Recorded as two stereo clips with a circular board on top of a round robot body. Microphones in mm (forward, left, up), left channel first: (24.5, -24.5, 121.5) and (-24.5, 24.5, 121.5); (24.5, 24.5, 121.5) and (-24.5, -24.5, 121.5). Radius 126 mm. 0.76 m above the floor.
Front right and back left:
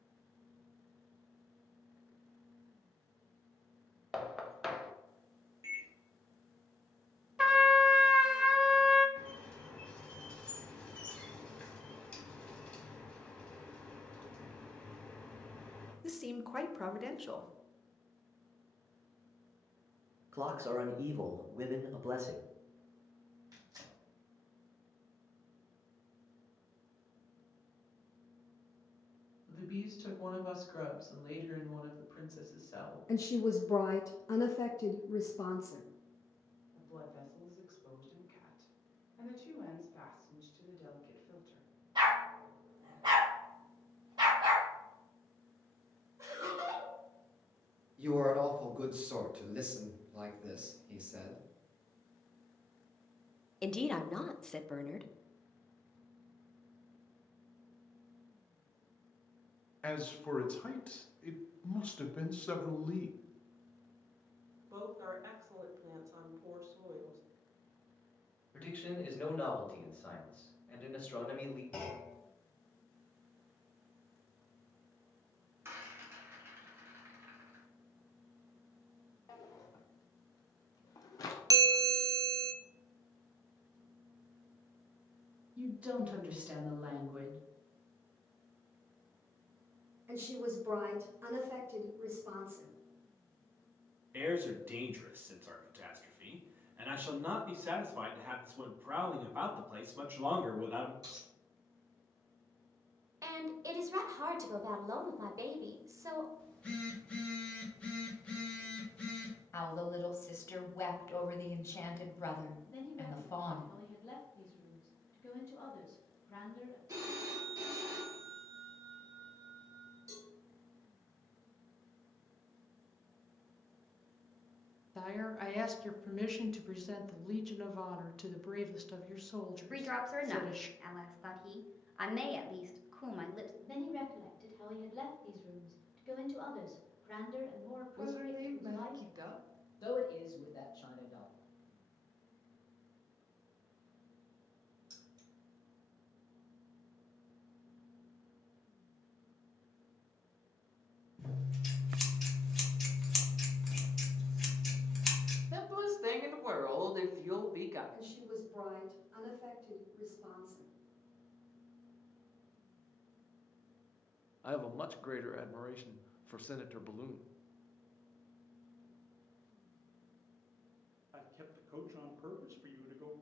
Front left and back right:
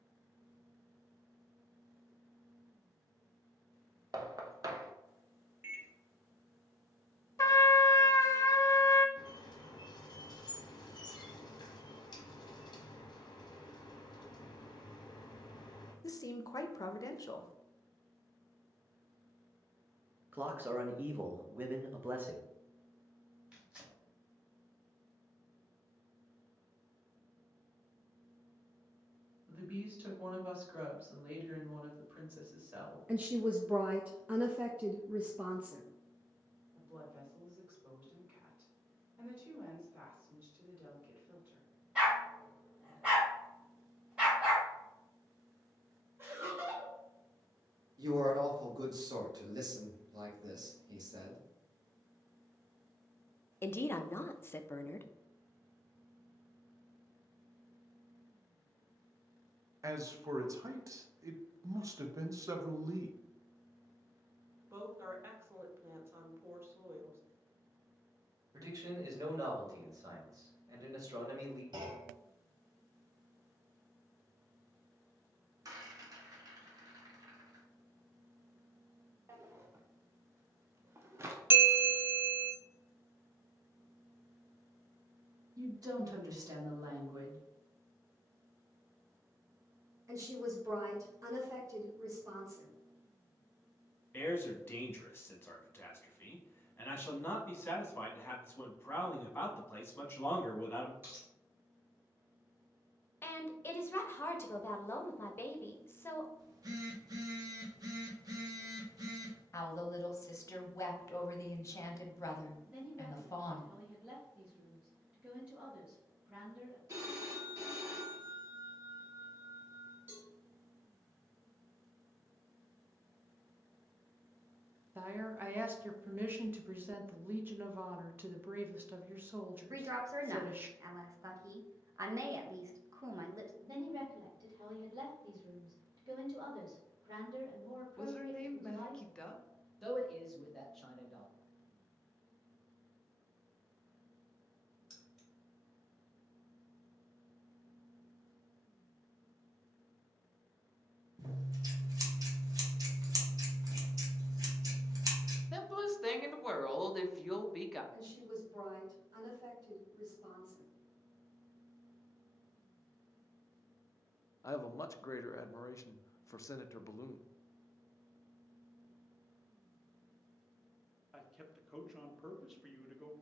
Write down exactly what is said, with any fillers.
This seemed quite providential. Clocks are an evil, women a blessing. The bees took one of us grubs and laid her in one of the princess's cells. And she was bright, unaffected, responsive. A blood vessel is exposed in the cat, and the two ends fastened to the delicate filter. You are an awful good sort to listen like this, he said. Indeed I'm not, said Bernard. As for its height, it must have been several leagues. Both are excellent plants on poor soils. Prediction is no novelty in science, and in astronomy le- You don't understand the language. And she was bright, unaffected, responsive. Airs are dangerous since our catastrophe, and I shall not be satisfied to have this one prowling about the place much longer without a... And it is rather hard to go about alone with my baby, so... How the little sister wept over the enchanted brother then you and the fawn. How he had left these rooms to go into others, grander and... Sire, I ask your permission to present the Legion of Honor to the bravest of your soldiers. Three drops are enough, Alice, thought he. I may at least cool my lips. Then he recollected how he had left these rooms to go into others, grander and more appropriate to his life. So it is with that china doll. Simplest thing in the world if you'll be got. And she was bright, unaffected, responsive. I have a much greater admiration for Senator Balloon. I kept the coach on purpose for you to go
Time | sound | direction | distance
4.1 | knocking | 140° right | 0.9 m
5.6 | a microwave | 165° left | 1.1 m
7.4 | a trumpet | 65° left | 0.7 m
9.2 | a squeak | 30° left | 0.8 m
16.0 | a woman speaking | 50° left | 0.7 m
20.3 | a man speaking | 170° left | 0.8 m
23.5 | tearing paper | 150° left | 2 m
29.5 | a woman speaking | 70° right | 1.9 m
33.1 | a woman speaking | 70° right | 0.6 m
36.8 | a woman speaking | 75° right | 2.0 m
42.0 | a dog barking | 150° left | 1.5 m
46.2 | laughter | 170° left | 1.8 m
48.0 | a man speaking | 150° right | 1.2 m
53.6 | a woman speaking | 30° left | 0.6 m
59.8 | a man speaking | 110° right | 0.9 m
64.7 | a woman speaking | 175° left | 1.2 m
68.5 | a man speaking | 110° right | 1.8 m
71.7 | a clunk | 115° right | 0.7 m
75.7 | a rattle | 170° right | 1.5 m
79.3 | a drawer | 80° right | 0.6 m
81.5 | a bell | 165° left | 0.6 m
85.6 | a woman speaking | 155° right | 1.7 m
90.1 | a woman speaking | 170° right | 2 m
94.1 | a man speaking | 95° left | 1.3 m
101.0 | a dropped coin | 165° left | 1.4 m
103.2 | a woman speaking | 100° left | 0.8 m
106.4 | a phone buzzing | 115° right | 1.3 m
109.5 | a woman speaking | straight ahead | 1.1 m
112.7 | a woman speaking | 70° right | 1.3 m
116.9 | a phone ringing | straight behind | 2 m
120.1 | a cowbell | 170° left | 1.9 m
125.0 | a woman speaking | 125° right | 0.9 m
129.7 | a woman speaking | 140° right | 1.0 m
133.6 | a woman speaking | 130° right | 1.6 m
138.0 | a woman speaking | 120° left | 0.9 m
139.8 | a man speaking | 40° right | 0.9 m
144.9 | keys jangling | 135° left | 1.8 m
151.2 | scissors | 130° right | 1.5 m
155.5 | a woman speaking | 135° left | 0.8 m
157.9 | a woman speaking | 155° right | 1.9 m
164.4 | a man speaking | 20° left | 0.5 m
171.1 | a man speaking | 140° left | 1.0 m